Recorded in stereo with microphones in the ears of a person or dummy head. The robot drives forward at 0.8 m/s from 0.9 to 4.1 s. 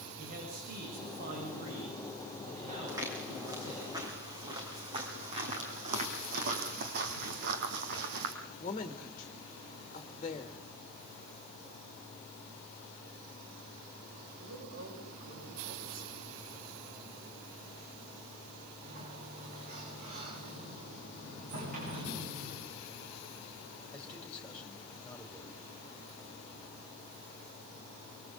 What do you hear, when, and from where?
0.2 s a man speaking: 50° right (ahead or behind), 5.5 m; by 3.9 s 35° right (ahead or behind), 7 m
2.9 s footsteps: 15° right (ahead or behind), 2.5 m; by 8.3 s 60° right (ahead or behind), 2.5 m
8.6 s a woman speaking: 30° left (ahead or behind), 1.8 m
14.4 s a woman speaking: 70° right (ahead or behind), 6 m
18.8 s a sliding door: 45° right (ahead or behind), 8 m
23.9 s a man speaking: 10° left (ahead or behind), 3.5 m